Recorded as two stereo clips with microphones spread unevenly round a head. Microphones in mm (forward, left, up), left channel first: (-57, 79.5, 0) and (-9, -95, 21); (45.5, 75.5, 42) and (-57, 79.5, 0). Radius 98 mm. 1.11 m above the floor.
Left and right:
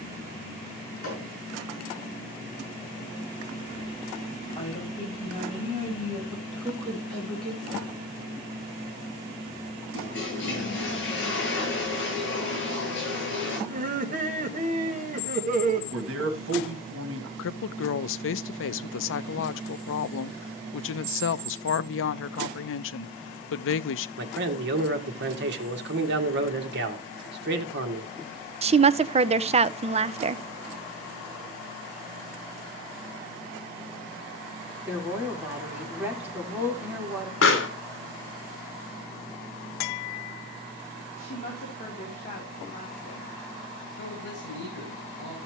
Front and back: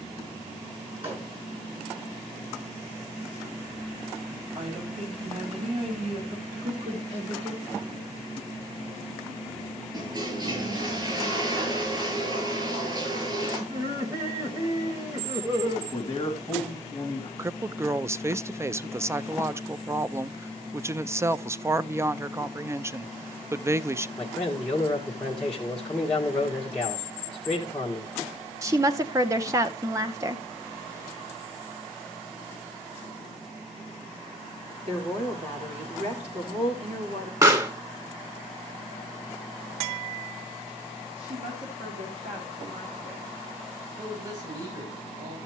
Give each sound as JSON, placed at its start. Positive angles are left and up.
{"t": 1.0, "sound": "a thud", "azimuth_deg": 145, "distance_m": 8.0}
{"t": 4.5, "sound": "a woman speaking", "azimuth_deg": 160, "distance_m": 9.0}
{"t": 6.3, "sound": "a man speaking", "azimuth_deg": -170, "distance_m": 4.0}
{"t": 9.9, "sound": "a toilet flushing", "azimuth_deg": 130, "distance_m": 7.5}
{"t": 13.7, "sound": "laughter", "azimuth_deg": -120, "distance_m": 1.3}
{"t": 15.9, "sound": "a man speaking", "azimuth_deg": -85, "distance_m": 1.8}
{"t": 17.4, "sound": "a woman speaking", "azimuth_deg": 115, "distance_m": 0.6}
{"t": 24.2, "sound": "a man speaking", "azimuth_deg": -95, "distance_m": 1.6}
{"t": 28.6, "sound": "a woman speaking", "azimuth_deg": -130, "distance_m": 0.7}
{"t": 34.9, "sound": "a woman speaking", "azimuth_deg": -155, "distance_m": 4.0}
{"t": 37.4, "sound": "a pop", "azimuth_deg": 120, "distance_m": 3.0}
{"t": 41.2, "sound": "a woman speaking", "azimuth_deg": 155, "distance_m": 3.0}
{"t": 44.0, "sound": "a man speaking", "azimuth_deg": 135, "distance_m": 8.0}